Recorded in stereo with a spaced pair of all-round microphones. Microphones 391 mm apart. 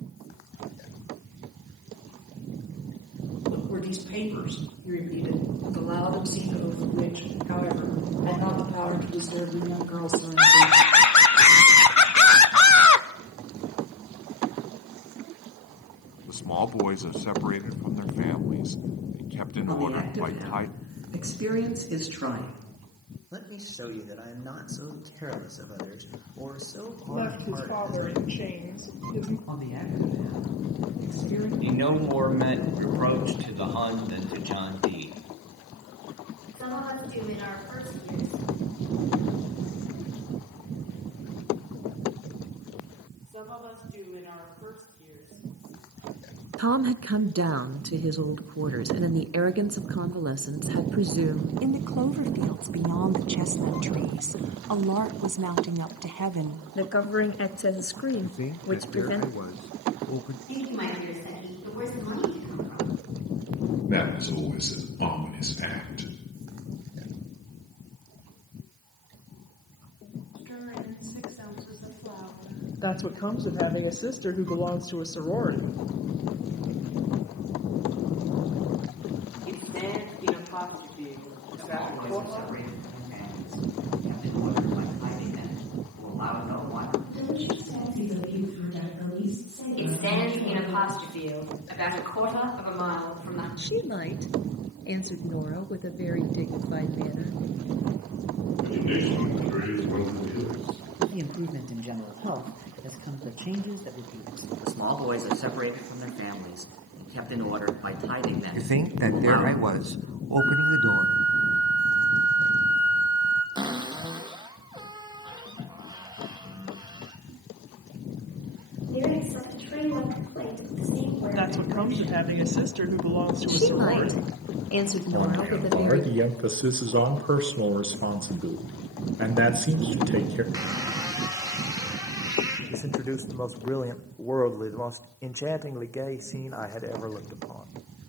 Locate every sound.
3.5 s a woman speaking: 50° left (ahead or behind), 5.5 m; by 10.8 s 5° left (ahead or behind), 4.5 m
10.4 s laughter: 50° left (ahead or behind), 0.5 m
16.3 s a man speaking: 60° left (ahead or behind), 0.5 m
19.7 s a man speaking: 35° right (ahead or behind), 2.5 m
23.3 s a man speaking: 10° right (ahead or behind), 1.9 m
27.1 s a woman speaking: 20° left (ahead or behind), 1.7 m
29.5 s a man speaking: 65° left (ahead or behind), 1.4 m
31.6 s a man speaking: 70° right (ahead or behind), 1.6 m
36.5 s a woman speaking: 55° left (ahead or behind), 9.5 m
43.3 s a woman speaking: 20° right (ahead or behind), 5.5 m
46.6 s a woman speaking: 40° right (ahead or behind), 0.6 m
51.6 s a woman speaking: 50° right (ahead or behind), 0.6 m
56.8 s a woman speaking: 35° left (ahead or behind), 0.6 m
58.2 s a man speaking: 45° left (ahead or behind), 0.6 m
60.5 s a woman speaking: 70° left (ahead or behind), 7.5 m
63.9 s a man speaking: 25° left (ahead or behind), 3 m
70.3 s a woman speaking: 75° right (ahead or behind), 3.5 m
72.8 s a woman speaking: 10° left (ahead or behind), 1.1 m
79.5 s a woman speaking: 15° left (ahead or behind), 3.5 m
81.5 s a man speaking: 65° left (ahead or behind), 8 m
87.0 s a woman speaking: 70° left (ahead or behind), 10 m
89.8 s a woman speaking: 60° left (ahead or behind), 5.5 m
93.6 s a woman speaking: 25° left (ahead or behind), 0.9 m
98.6 s a man speaking: 65° left (ahead or behind), 9 m
101.0 s a man speaking: 20° right (ahead or behind), 1.5 m
104.6 s a man speaking: 35° right (ahead or behind), 1.7 m
108.5 s a man speaking: 70° right (ahead or behind), 0.7 m
110.4 s a flute: 45° right (ahead or behind), 1.8 m
113.5 s a cupboard door: 10° right (ahead or behind), 1.2 m
118.9 s a woman speaking: 30° left (ahead or behind), 8.5 m
121.3 s a woman speaking: 70° right (ahead or behind), 0.8 m
123.5 s a woman speaking: 40° left (ahead or behind), 1.3 m
125.1 s a man speaking: 30° right (ahead or behind), 1.0 m
130.5 s a squeak: 10° right (ahead or behind), 2 m
132.7 s a man speaking: 5° left (ahead or behind), 0.7 m